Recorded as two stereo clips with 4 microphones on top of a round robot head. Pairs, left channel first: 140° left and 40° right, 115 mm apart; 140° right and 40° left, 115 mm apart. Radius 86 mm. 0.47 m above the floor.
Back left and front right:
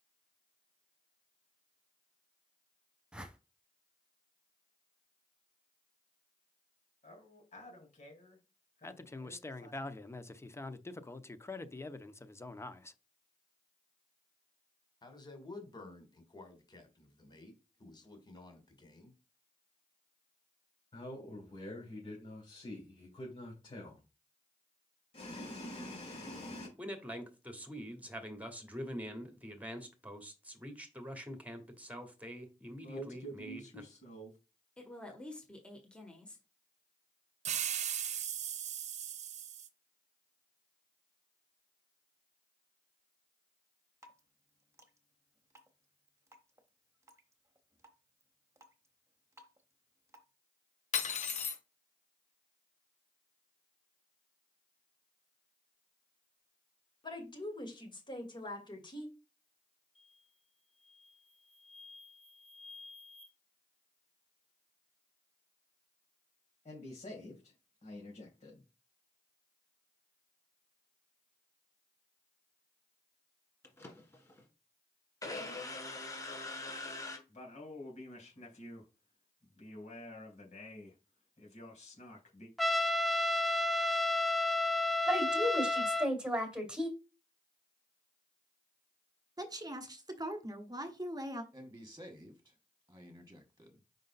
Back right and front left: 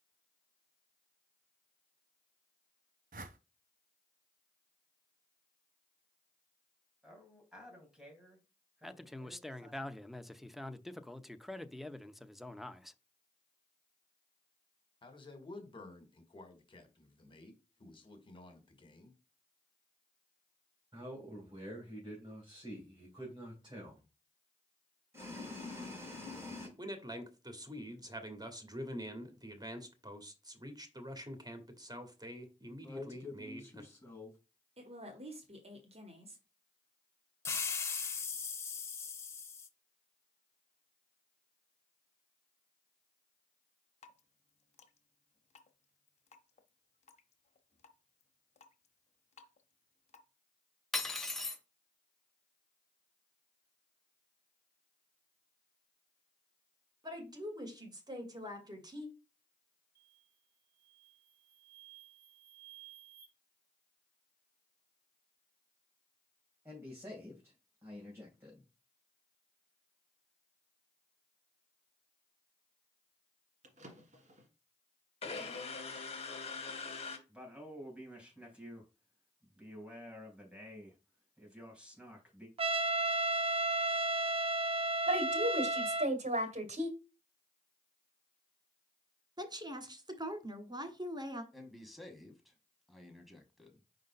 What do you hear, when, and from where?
3.1 s a whoosh: 40° left, 0.5 m
7.0 s a man speaking: 125° left, 3 m
8.8 s a man speaking: 130° left, 0.7 m
15.0 s a man speaking: 175° right, 1.9 m
20.9 s a man speaking: 100° left, 3.5 m
25.1 s boiling: 110° left, 3.5 m
26.8 s a man speaking: 30° left, 1.6 m
32.8 s a man speaking: 155° left, 4 m
34.8 s a woman speaking: 60° left, 1.6 m
37.5 s a hiss: 70° right, 0.7 m
44.0 s dripping: 110° right, 0.9 m
50.9 s cutlery clinking: 135° left, 1.1 m
57.0 s a woman speaking: 95° left, 2.5 m
60.0 s an explosion: 115° left, 4.5 m
66.7 s a man speaking: 110° left, 3 m
73.6 s a drawer: 70° left, 1.5 m
75.2 s a blender: 165° right, 1.5 m
77.3 s a man speaking: 125° left, 3.5 m
82.6 s a trumpet: 50° left, 0.7 m
85.1 s a woman speaking: 40° left, 2.5 m
89.4 s a woman speaking: 5° left, 1.5 m
91.5 s a man speaking: 50° right, 1.4 m